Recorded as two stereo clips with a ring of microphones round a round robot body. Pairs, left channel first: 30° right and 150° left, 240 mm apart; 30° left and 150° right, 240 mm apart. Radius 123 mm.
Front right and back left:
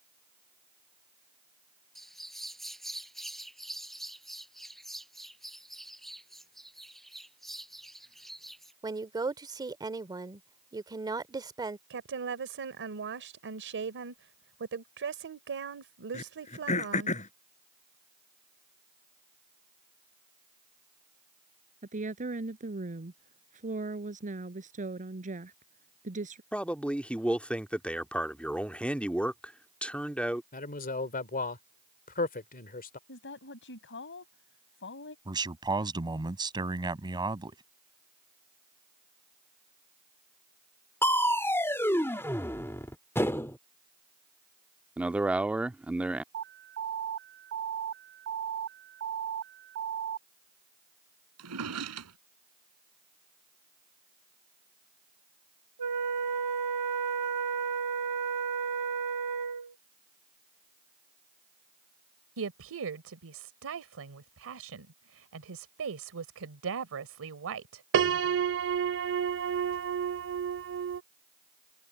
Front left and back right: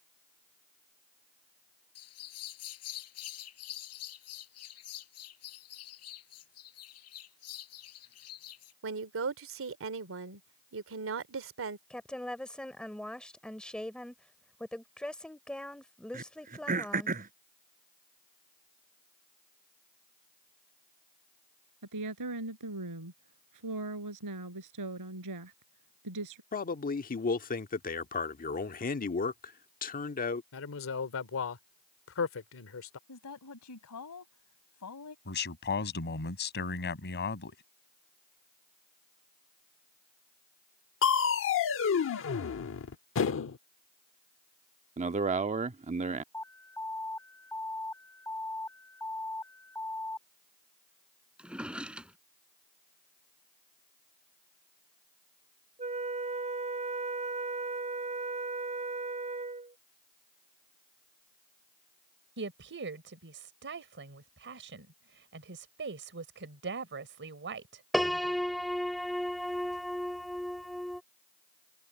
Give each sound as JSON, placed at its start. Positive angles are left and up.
{"t": 1.9, "sound": "a bird", "azimuth_deg": 60}
{"t": 8.8, "sound": "a woman speaking", "azimuth_deg": -140}
{"t": 11.9, "sound": "a woman speaking", "azimuth_deg": 115}
{"t": 16.1, "sound": "throat clearing", "azimuth_deg": -90}
{"t": 21.8, "sound": "a woman speaking", "azimuth_deg": -150}
{"t": 26.5, "sound": "a man speaking", "azimuth_deg": 50}
{"t": 30.5, "sound": "a man speaking", "azimuth_deg": 20}
{"t": 33.1, "sound": "a woman speaking", "azimuth_deg": 10}
{"t": 35.2, "sound": "a man speaking", "azimuth_deg": 80}
{"t": 41.0, "sound": "crushing", "azimuth_deg": 50}
{"t": 45.0, "sound": "a man speaking", "azimuth_deg": -130}
{"t": 46.3, "sound": "an alarm", "azimuth_deg": 110}
{"t": 51.4, "sound": "a drawer", "azimuth_deg": 125}
{"t": 55.8, "sound": "a flute", "azimuth_deg": 145}
{"t": 62.4, "sound": "a woman speaking", "azimuth_deg": 175}
{"t": 67.9, "sound": "a piano", "azimuth_deg": 120}